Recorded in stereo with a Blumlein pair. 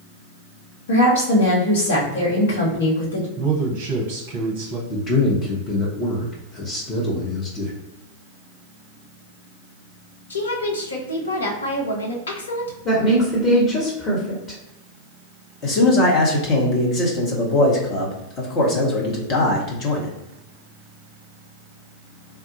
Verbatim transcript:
Perhaps the man who sat there in company with the northern ships carried slept the drilling kit been at work as steadily as Dick. She had been strictly brought up by a woman of excellent... That makes the day just perfect. As soon as I ascertained the existence of a boys' club, of course I was ready to die to join it.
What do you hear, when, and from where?
0.9 s a woman speaking: 60° left, 1.4 m
3.4 s a man speaking: 40° right, 0.7 m
4.9 s a man speaking: 20° left, 0.8 m
10.3 s a woman speaking: 70° left, 0.9 m
12.8 s a woman speaking: 25° left, 1.3 m
15.6 s a man speaking: 35° left, 1.0 m